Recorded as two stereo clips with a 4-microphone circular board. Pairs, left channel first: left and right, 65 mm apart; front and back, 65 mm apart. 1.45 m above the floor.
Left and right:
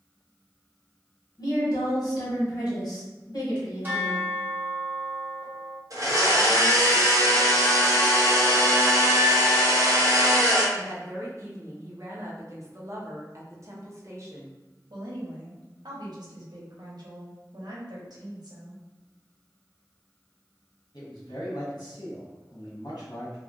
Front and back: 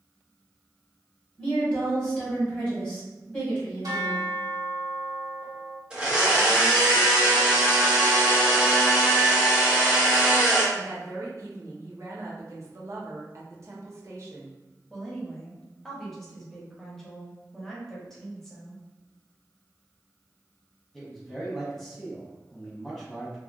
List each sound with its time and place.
1.4 s a woman speaking: 75° left, 1.6 m
3.8 s a bell: 155° right, 1.1 m
5.9 s a blender: 105° right, 0.9 m
10.8 s a woman speaking: 135° right, 1.0 m
14.9 s a woman speaking: 85° right, 1.2 m
20.9 s a man speaking: 85° left, 1.8 m